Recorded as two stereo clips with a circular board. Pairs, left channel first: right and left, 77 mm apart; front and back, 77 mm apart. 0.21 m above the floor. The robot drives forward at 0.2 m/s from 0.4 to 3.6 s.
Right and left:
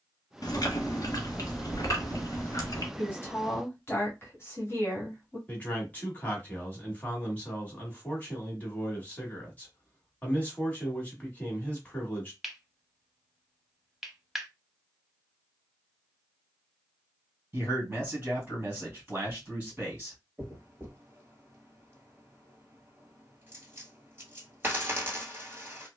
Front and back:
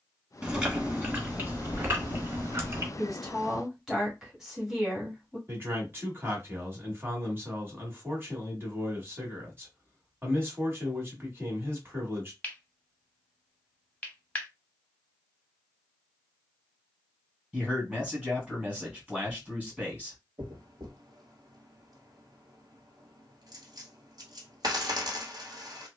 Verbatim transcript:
He was tall, dark, severe. They drank two cocktails and found themselves unfortunately devoid of cigarettes, a misfortune which it became his privilege He heard message after message flash through space.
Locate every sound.
0.4 s chewing: 100° right, 0.9 m; by 2.9 s 130° right, 1.1 m
3.0 s a woman speaking: 90° right, 1.4 m; by 5.4 s 100° right, 1.4 m
5.5 s a man speaking: 145° right, 1.4 m
12.4 s cutlery clinking: 10° left, 0.6 m
17.5 s a man speaking: 130° left, 1.8 m
20.4 s a dropped coin: 155° left, 1.1 m